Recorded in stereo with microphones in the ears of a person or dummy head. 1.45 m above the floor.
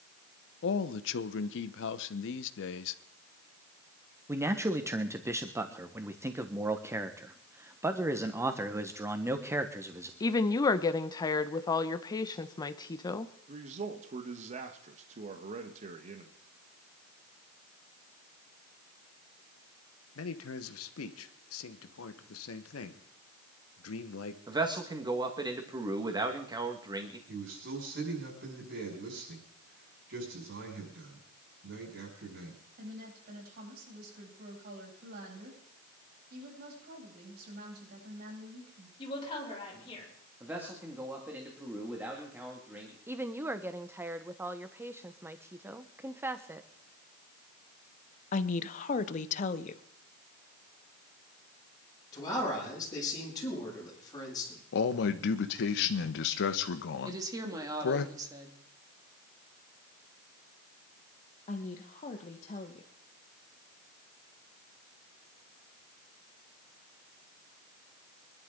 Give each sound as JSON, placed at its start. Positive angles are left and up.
{"t": 0.6, "sound": "a man speaking", "side_deg": 70, "distance_m": 1.0}
{"t": 4.3, "sound": "a man speaking", "side_deg": -5, "distance_m": 1.2}
{"t": 10.2, "sound": "a woman speaking", "side_deg": 25, "distance_m": 0.8}
{"t": 13.5, "sound": "a man speaking", "side_deg": -45, "distance_m": 1.3}
{"t": 20.1, "sound": "a man speaking", "side_deg": 80, "distance_m": 1.3}
{"t": 24.5, "sound": "a man speaking", "side_deg": -20, "distance_m": 1.8}
{"t": 27.3, "sound": "a man speaking", "side_deg": -65, "distance_m": 6.0}
{"t": 32.8, "sound": "a woman speaking", "side_deg": -60, "distance_m": 9.0}
{"t": 39.0, "sound": "a woman speaking", "side_deg": 25, "distance_m": 7.0}
{"t": 40.4, "sound": "a man speaking", "side_deg": -15, "distance_m": 2.5}
{"t": 43.1, "sound": "a woman speaking", "side_deg": -5, "distance_m": 1.1}
{"t": 48.3, "sound": "a woman speaking", "side_deg": 40, "distance_m": 0.9}
{"t": 52.1, "sound": "a man speaking", "side_deg": 20, "distance_m": 8.5}
{"t": 54.7, "sound": "a man speaking", "side_deg": 65, "distance_m": 0.9}
{"t": 57.0, "sound": "a woman speaking", "side_deg": -25, "distance_m": 3.0}
{"t": 61.5, "sound": "a woman speaking", "side_deg": 35, "distance_m": 1.4}